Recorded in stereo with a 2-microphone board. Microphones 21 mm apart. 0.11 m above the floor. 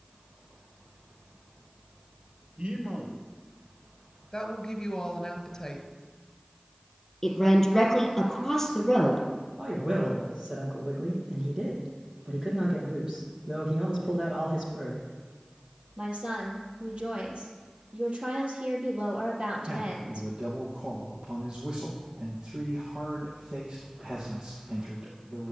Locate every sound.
2.6 s a man speaking: 60° right (ahead or behind), 2.5 m
4.3 s a woman speaking: 25° left (ahead or behind), 1.6 m
7.2 s a woman speaking: 20° left (ahead or behind), 3 m
9.6 s a man speaking: 35° right (ahead or behind), 4 m
16.0 s a woman speaking: 55° right (ahead or behind), 3 m
19.6 s a man speaking: 40° right (ahead or behind), 3 m